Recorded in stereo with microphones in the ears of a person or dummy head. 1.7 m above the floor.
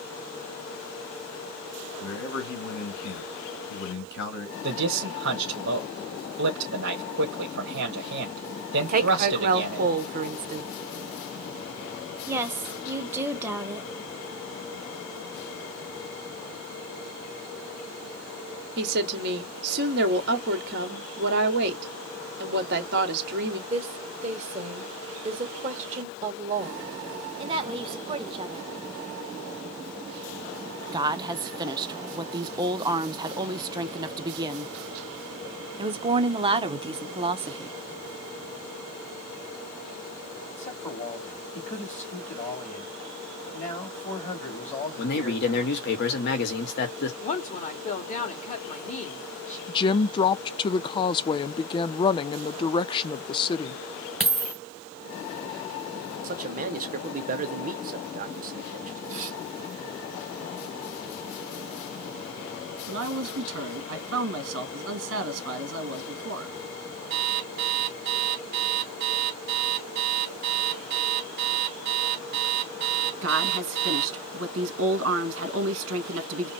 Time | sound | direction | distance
2.0 | a man speaking | 65° left (ahead or behind) | 2.5 m
4.6 | a man speaking | 70° right (ahead or behind) | 1.5 m
8.9 | a woman speaking | 45° right (ahead or behind) | 0.8 m
12.3 | a woman speaking | 10° right (ahead or behind) | 1.3 m
18.8 | a woman speaking | 60° right (ahead or behind) | 1.9 m
23.7 | a woman speaking | 35° right (ahead or behind) | 2 m
27.4 | a woman speaking | 30° right (ahead or behind) | 0.7 m
30.9 | a woman speaking | 20° right (ahead or behind) | 0.6 m
35.8 | a woman speaking | 25° right (ahead or behind) | 0.7 m
40.5 | a man speaking | 35° left (ahead or behind) | 2.5 m
45.0 | a man speaking | 60° left (ahead or behind) | 1.6 m
47.2 | a woman speaking | 40° left (ahead or behind) | 2.0 m
49.7 | a woman speaking | 25° left (ahead or behind) | 0.6 m
54.2 | a dropped coin | centre (ahead or behind) | 1.5 m
56.2 | a man speaking | 40° right (ahead or behind) | 0.6 m
59.1 | tearing paper | 40° right (ahead or behind) | 2.5 m
62.9 | a man speaking | 70° right (ahead or behind) | 1.7 m
67.1 | an alarm clock | 50° right (ahead or behind) | 1.1 m
73.2 | a woman speaking | 70° right (ahead or behind) | 1.8 m